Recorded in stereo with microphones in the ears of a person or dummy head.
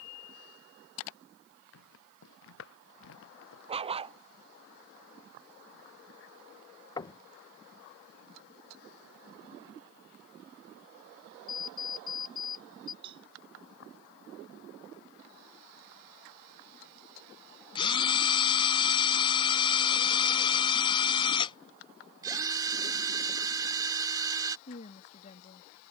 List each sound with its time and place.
1.7 s footsteps: 70° left (ahead or behind); by 3.6 s 65° left (ahead or behind)
3.7 s a dog barking: 35° right (ahead or behind)
7.0 s knocking: 15° left (ahead or behind)
11.5 s an alarm clock: 35° left (ahead or behind)
13.0 s a cowbell: 25° right (ahead or behind)
17.8 s a drill: 30° left (ahead or behind)
22.2 s a drill: 15° right (ahead or behind)
24.7 s a woman speaking: 30° left (ahead or behind)